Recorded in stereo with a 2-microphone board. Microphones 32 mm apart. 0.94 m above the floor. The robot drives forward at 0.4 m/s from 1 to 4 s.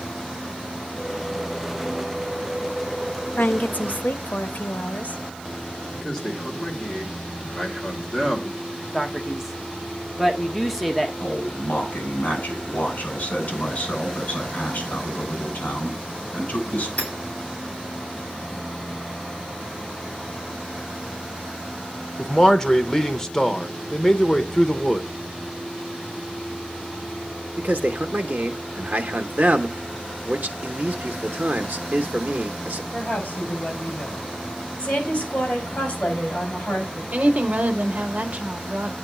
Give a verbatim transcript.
Try and get some sleep for a few hours. Because they hunt my game, I hunt them. Socrates, but you do say that... Oh, mocking magic what, I said to myself as I passed out of the little town and took this... With Marjorie leading Star, they made their way through the wood. Because they hunt my game, and I hunt them, which in these peaceful times is for me a... Perhaps you can let me know. Sandy squatted cross-legged on the hearth. Anything rather than have that child rot.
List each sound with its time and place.
3.4 s a woman speaking: 70° left (ahead or behind), 0.7 m; by 5.2 s 60° left (ahead or behind), 0.8 m
5.9 s a man speaking: 10° left (ahead or behind), 1.9 m
8.9 s a man speaking: 5° right (ahead or behind), 0.8 m
11.2 s a man speaking: 50° left (ahead or behind), 3 m
17.0 s hammering: 50° left (ahead or behind), 3 m
22.2 s a man speaking: 20° left (ahead or behind), 0.7 m
27.6 s a man speaking: 60° right (ahead or behind), 0.7 m
32.9 s a woman speaking: 60° left (ahead or behind), 4.5 m
34.8 s a woman speaking: 45° left (ahead or behind), 4.5 m
37.1 s a woman speaking: 55° right (ahead or behind), 0.8 m